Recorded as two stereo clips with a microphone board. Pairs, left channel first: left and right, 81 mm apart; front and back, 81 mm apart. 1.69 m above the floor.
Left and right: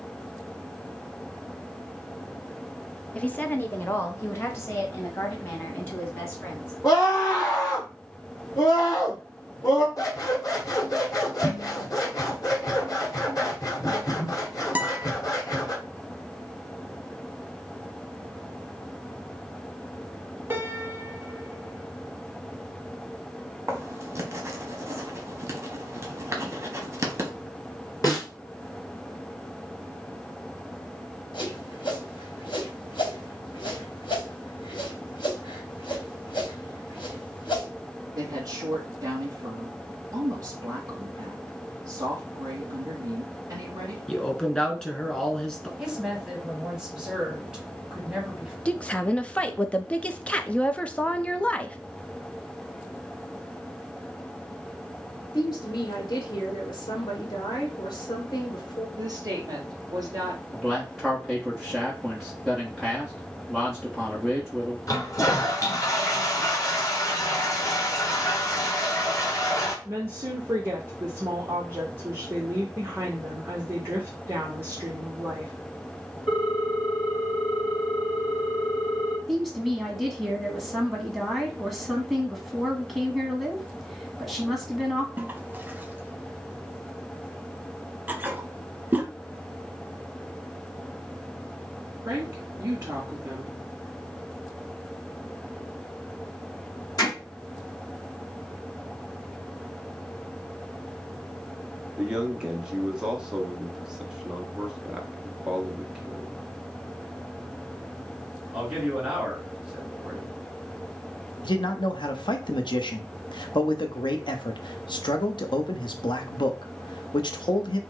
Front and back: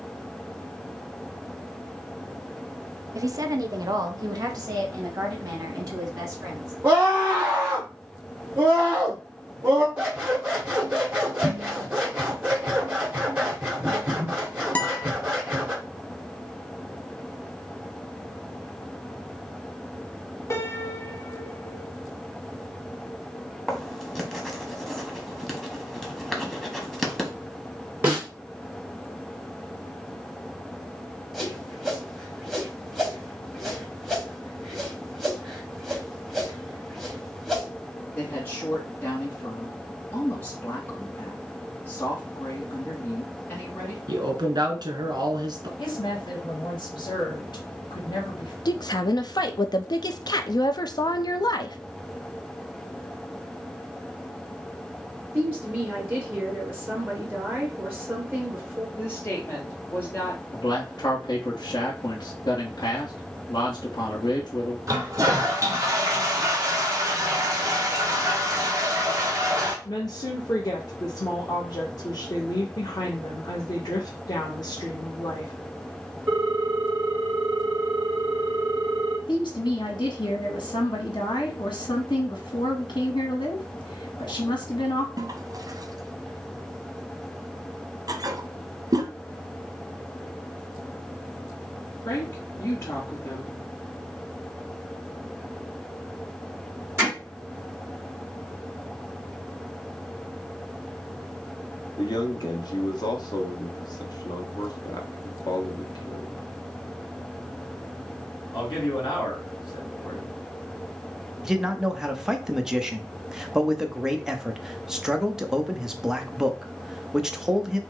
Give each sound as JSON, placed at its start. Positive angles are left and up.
{"t": 3.1, "sound": "a woman speaking", "azimuth_deg": 160, "distance_m": 0.5}
{"t": 6.8, "sound": "a scream", "azimuth_deg": 120, "distance_m": 1.9}
{"t": 10.0, "sound": "scissors", "azimuth_deg": 115, "distance_m": 2.0}
{"t": 14.8, "sound": "a guitar", "azimuth_deg": -50, "distance_m": 0.6}
{"t": 20.5, "sound": "a piano", "azimuth_deg": -40, "distance_m": 0.9}
{"t": 23.7, "sound": "writing", "azimuth_deg": -80, "distance_m": 1.2}
{"t": 28.0, "sound": "a snare drum", "azimuth_deg": 120, "distance_m": 3.0}
{"t": 31.3, "sound": "a whoosh", "azimuth_deg": 90, "distance_m": 1.6}
{"t": 38.1, "sound": "a woman speaking", "azimuth_deg": -55, "distance_m": 2.5}
{"t": 44.1, "sound": "a man speaking", "azimuth_deg": 165, "distance_m": 1.2}
{"t": 45.8, "sound": "a woman speaking", "azimuth_deg": -10, "distance_m": 2.0}
{"t": 48.6, "sound": "a woman speaking", "azimuth_deg": 15, "distance_m": 0.6}
{"t": 55.3, "sound": "a woman speaking", "azimuth_deg": 115, "distance_m": 2.5}
{"t": 59.0, "sound": "a woman speaking", "azimuth_deg": -55, "distance_m": 2.5}
{"t": 60.5, "sound": "a man speaking", "azimuth_deg": -5, "distance_m": 1.1}
{"t": 64.9, "sound": "a toilet flushing", "azimuth_deg": 135, "distance_m": 1.2}
{"t": 69.8, "sound": "a woman speaking", "azimuth_deg": -35, "distance_m": 1.1}
{"t": 76.3, "sound": "a ringtone", "azimuth_deg": 115, "distance_m": 2.5}
{"t": 79.3, "sound": "a woman speaking", "azimuth_deg": -5, "distance_m": 1.9}
{"t": 85.2, "sound": "a toilet flushing", "azimuth_deg": -155, "distance_m": 0.7}
{"t": 92.0, "sound": "a woman speaking", "azimuth_deg": -45, "distance_m": 2.5}
{"t": 97.0, "sound": "hammering", "azimuth_deg": 125, "distance_m": 2.5}
{"t": 102.0, "sound": "a man speaking", "azimuth_deg": -10, "distance_m": 1.3}
{"t": 108.5, "sound": "a man speaking", "azimuth_deg": -20, "distance_m": 3.0}
{"t": 111.4, "sound": "a man speaking", "azimuth_deg": 100, "distance_m": 0.8}